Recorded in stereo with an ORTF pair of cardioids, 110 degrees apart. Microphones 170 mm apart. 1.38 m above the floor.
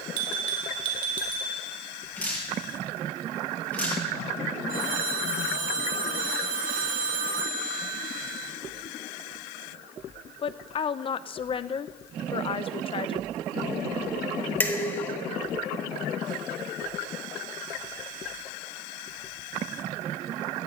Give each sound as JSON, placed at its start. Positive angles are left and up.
{"t": 0.2, "sound": "a bell", "azimuth_deg": -50, "distance_m": 3.0}
{"t": 2.2, "sound": "dripping", "azimuth_deg": 10, "distance_m": 8.5}
{"t": 4.7, "sound": "a phone ringing", "azimuth_deg": -50, "distance_m": 6.5}
{"t": 10.4, "sound": "a woman speaking", "azimuth_deg": 35, "distance_m": 0.7}
{"t": 14.6, "sound": "dishes clattering", "azimuth_deg": 10, "distance_m": 1.5}